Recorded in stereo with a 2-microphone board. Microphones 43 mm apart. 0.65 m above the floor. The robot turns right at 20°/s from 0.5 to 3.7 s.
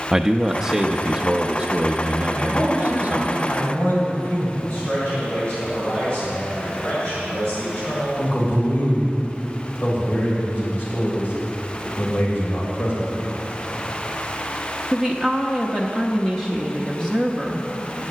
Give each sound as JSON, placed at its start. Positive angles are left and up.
{"t": 0.1, "sound": "a man speaking", "azimuth_deg": -145, "distance_m": 0.6}
{"t": 2.4, "sound": "a man speaking", "side_deg": 25, "distance_m": 3.5}
{"t": 4.7, "sound": "a man speaking", "side_deg": 25, "distance_m": 3.5}
{"t": 8.2, "sound": "a man speaking", "side_deg": 55, "distance_m": 3.5}
{"t": 14.9, "sound": "a woman speaking", "side_deg": 10, "distance_m": 0.9}